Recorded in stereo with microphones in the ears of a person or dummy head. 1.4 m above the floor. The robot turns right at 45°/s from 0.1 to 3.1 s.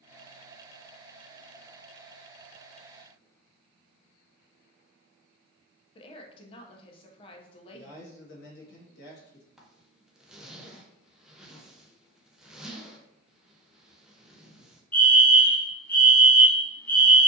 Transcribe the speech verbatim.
But Eric did not let his surprise delay him. The eyes of the mendicant dashed with...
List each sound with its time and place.
6.0 s a woman speaking: 35° left (ahead or behind), 0.7 m
7.7 s a man speaking: 70° left (ahead or behind), 1.2 m
9.6 s a zipper: centre (ahead or behind), 0.5 m
14.9 s a fire alarm: 10° left (ahead or behind), 0.7 m